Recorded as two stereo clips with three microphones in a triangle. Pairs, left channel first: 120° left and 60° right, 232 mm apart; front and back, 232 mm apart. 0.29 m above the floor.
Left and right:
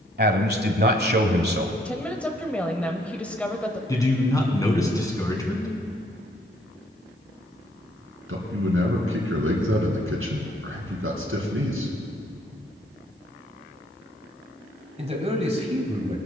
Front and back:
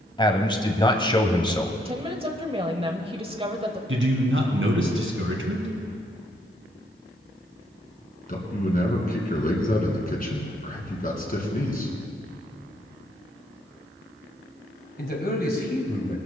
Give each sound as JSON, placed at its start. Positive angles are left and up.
{"t": 0.2, "sound": "a man speaking", "azimuth_deg": -60, "distance_m": 1.3}
{"t": 1.9, "sound": "a woman speaking", "azimuth_deg": -165, "distance_m": 1.2}
{"t": 3.9, "sound": "a man speaking", "azimuth_deg": -165, "distance_m": 3.0}
{"t": 8.3, "sound": "a man speaking", "azimuth_deg": -50, "distance_m": 3.0}
{"t": 15.0, "sound": "a man speaking", "azimuth_deg": -10, "distance_m": 2.0}